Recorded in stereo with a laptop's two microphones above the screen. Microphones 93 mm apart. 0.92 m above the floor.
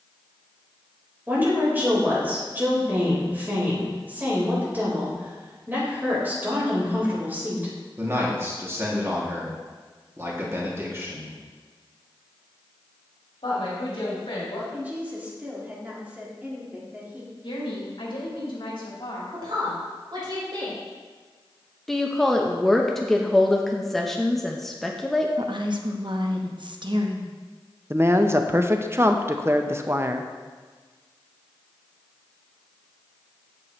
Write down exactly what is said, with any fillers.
Wonder where Jill was. Jill Vane. Fane. Sane. What the devil. Neck hurts. Darned uncomfortable seat. The nights descended on her like a benediction. But my good young friend, what... And Jesus still had not said anything that he... Dear me, I didn't mean to ride so far. Papa, what do you think? Do you call it work to get hold of concessions and speculate? Her eyes were wide and staring. The man's a perfect trump, declared the squire.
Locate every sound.
1.3 s a woman speaking: 20° right (ahead or behind), 4 m
8.0 s a man speaking: 30° right (ahead or behind), 2 m
13.4 s a woman speaking: 80° left, 2 m
14.7 s a woman speaking: 20° right (ahead or behind), 2.5 m
17.4 s a woman speaking: 70° left (ahead or behind), 3 m
19.3 s a woman speaking: 60° right (ahead or behind), 4 m
21.9 s a woman speaking: 5° left (ahead or behind), 0.8 m
25.4 s a woman speaking: 60° right (ahead or behind), 1.0 m
27.9 s a man speaking: 30° right (ahead or behind), 0.5 m